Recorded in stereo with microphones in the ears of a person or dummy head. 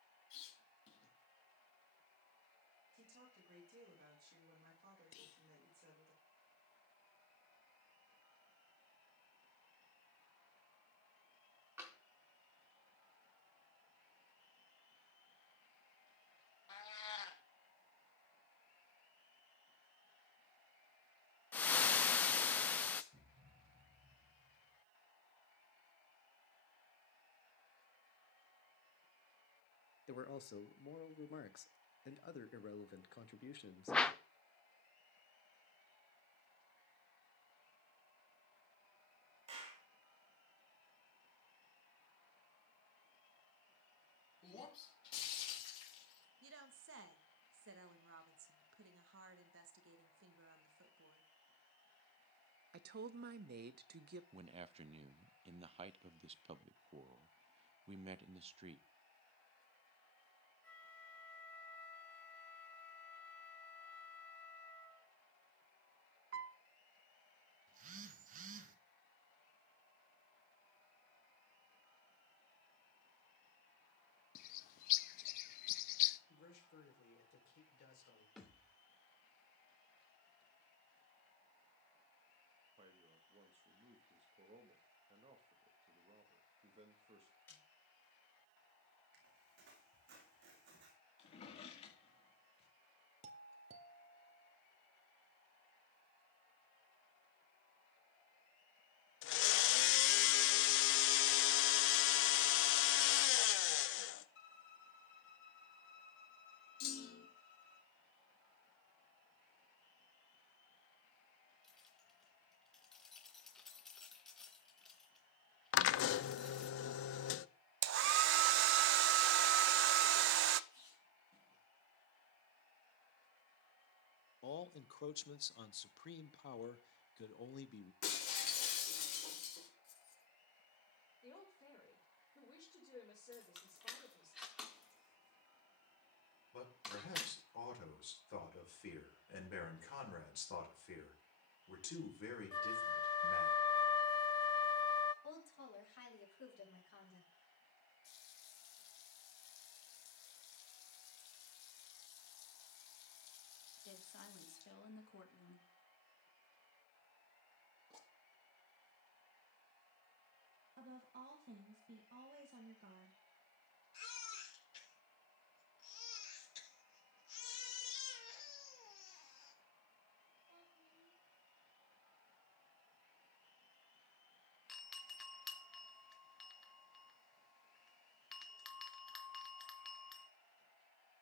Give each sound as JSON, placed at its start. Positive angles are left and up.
{"t": 0.3, "sound": "a squeak", "side_deg": 35, "distance_m": 3.0}
{"t": 2.9, "sound": "a woman speaking", "side_deg": -55, "distance_m": 6.0}
{"t": 5.1, "sound": "whispering", "side_deg": 80, "distance_m": 0.5}
{"t": 11.8, "sound": "tapping", "side_deg": -15, "distance_m": 2.5}
{"t": 16.7, "sound": "a cat meowing", "side_deg": 20, "distance_m": 1.8}
{"t": 21.5, "sound": "frying", "side_deg": 15, "distance_m": 0.6}
{"t": 23.1, "sound": "a thud", "side_deg": -30, "distance_m": 6.5}
{"t": 30.1, "sound": "a man speaking", "side_deg": 60, "distance_m": 1.1}
{"t": 33.9, "sound": "a whoosh", "side_deg": 10, "distance_m": 0.6}
{"t": 39.5, "sound": "a clap", "side_deg": -35, "distance_m": 2.0}
{"t": 44.4, "sound": "breaking glass", "side_deg": 30, "distance_m": 4.0}
{"t": 46.4, "sound": "a woman speaking", "side_deg": -80, "distance_m": 1.9}
{"t": 52.7, "sound": "a woman speaking", "side_deg": -55, "distance_m": 0.7}
{"t": 54.3, "sound": "a man speaking", "side_deg": -35, "distance_m": 0.5}
{"t": 60.6, "sound": "a flute", "side_deg": 15, "distance_m": 1.7}
{"t": 66.3, "sound": "a piano", "side_deg": -75, "distance_m": 0.7}
{"t": 67.7, "sound": "a phone buzzing", "side_deg": -50, "distance_m": 1.2}
{"t": 74.3, "sound": "a bird", "side_deg": 50, "distance_m": 0.8}
{"t": 76.3, "sound": "a man speaking", "side_deg": 70, "distance_m": 4.5}
{"t": 78.4, "sound": "a thud", "side_deg": 0, "distance_m": 3.0}
{"t": 82.8, "sound": "a man speaking", "side_deg": -30, "distance_m": 2.0}
{"t": 87.5, "sound": "a snare drum", "side_deg": 15, "distance_m": 6.5}
{"t": 89.1, "sound": "a squeak", "side_deg": -65, "distance_m": 3.0}
{"t": 91.2, "sound": "a drawer", "side_deg": 40, "distance_m": 2.0}
{"t": 93.2, "sound": "a doorbell", "side_deg": -40, "distance_m": 1.2}
{"t": 99.2, "sound": "a blender", "side_deg": 75, "distance_m": 1.3}
{"t": 104.3, "sound": "a violin", "side_deg": 75, "distance_m": 5.0}
{"t": 106.8, "sound": "a clunk", "side_deg": 55, "distance_m": 2.0}
{"t": 111.6, "sound": "keys jangling", "side_deg": 0, "distance_m": 1.4}
{"t": 115.7, "sound": "a drill", "side_deg": 85, "distance_m": 0.7}
{"t": 117.8, "sound": "a hair dryer", "side_deg": -70, "distance_m": 0.6}
{"t": 120.7, "sound": "a squeak", "side_deg": -20, "distance_m": 6.5}
{"t": 124.4, "sound": "a man speaking", "side_deg": 65, "distance_m": 0.8}
{"t": 128.0, "sound": "breaking glass", "side_deg": 55, "distance_m": 4.0}
{"t": 129.8, "sound": "keys jangling", "side_deg": 75, "distance_m": 5.0}
{"t": 131.2, "sound": "a man speaking", "side_deg": 25, "distance_m": 6.0}
{"t": 133.3, "sound": "keys jangling", "side_deg": -5, "distance_m": 2.5}
{"t": 136.5, "sound": "a man speaking", "side_deg": 65, "distance_m": 5.0}
{"t": 142.5, "sound": "a flute", "side_deg": 25, "distance_m": 0.7}
{"t": 145.2, "sound": "a woman speaking", "side_deg": 70, "distance_m": 5.5}
{"t": 148.0, "sound": "a running tap", "side_deg": 65, "distance_m": 2.0}
{"t": 153.8, "sound": "a woman speaking", "side_deg": 80, "distance_m": 2.5}
{"t": 157.9, "sound": "a pop", "side_deg": -25, "distance_m": 7.5}
{"t": 160.8, "sound": "a woman speaking", "side_deg": -60, "distance_m": 2.0}
{"t": 163.9, "sound": "a baby crying", "side_deg": 30, "distance_m": 3.5}
{"t": 170.5, "sound": "a child speaking", "side_deg": -50, "distance_m": 6.0}
{"t": 174.7, "sound": "a doorbell", "side_deg": 0, "distance_m": 1.4}